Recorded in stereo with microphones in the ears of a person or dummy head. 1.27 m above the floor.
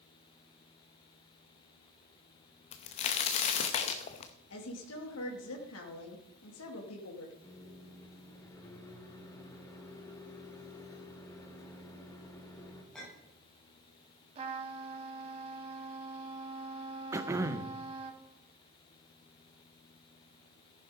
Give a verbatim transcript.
As he still heard Zip howling, and several people were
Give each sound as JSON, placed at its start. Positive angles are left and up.
{"t": 2.7, "sound": "a crack", "side_deg": 25, "distance_m": 0.7}
{"t": 4.5, "sound": "a woman speaking", "side_deg": 70, "distance_m": 2.5}
{"t": 7.4, "sound": "a microwave", "side_deg": 20, "distance_m": 3.0}
{"t": 12.9, "sound": "a clink", "side_deg": 0, "distance_m": 5.5}
{"t": 14.3, "sound": "a trumpet", "side_deg": -35, "distance_m": 1.6}
{"t": 17.1, "sound": "throat clearing", "side_deg": -15, "distance_m": 0.7}